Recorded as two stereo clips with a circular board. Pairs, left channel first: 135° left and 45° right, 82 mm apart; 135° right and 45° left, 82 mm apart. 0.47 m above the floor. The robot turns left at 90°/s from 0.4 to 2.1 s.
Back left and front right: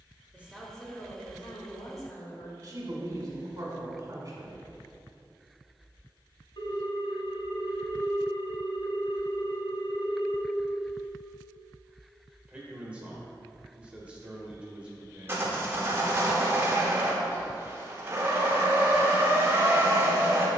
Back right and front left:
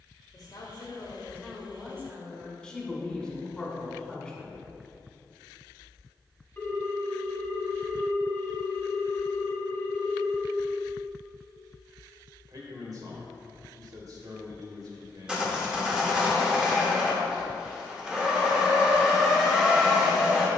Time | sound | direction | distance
0.3 | a woman speaking | 115° right | 1.9 m
2.6 | a woman speaking | 55° right | 1.8 m
6.6 | a ringtone | 160° left | 1.3 m
12.5 | a man speaking | 25° left | 1.8 m
15.3 | sawing | 25° right | 1.4 m